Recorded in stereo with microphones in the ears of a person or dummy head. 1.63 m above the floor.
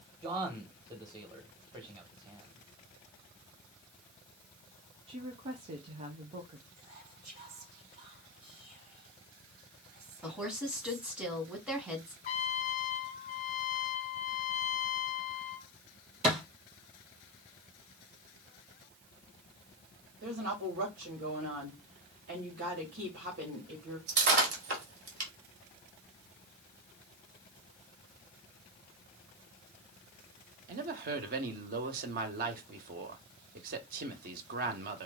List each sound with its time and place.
0.2 s a man speaking: 25° right (ahead or behind), 1.2 m
5.1 s a woman speaking: 35° right (ahead or behind), 0.6 m
6.8 s whispering: 50° right (ahead or behind), 3 m
10.2 s a woman speaking: 5° right (ahead or behind), 1.9 m
12.2 s a trumpet: 45° left (ahead or behind), 0.6 m
16.2 s a thud: 45° right (ahead or behind), 3 m
20.2 s a woman speaking: 60° right (ahead or behind), 2.5 m
24.1 s breaking glass: 50° right (ahead or behind), 1.6 m
30.7 s a woman speaking: 55° right (ahead or behind), 1.1 m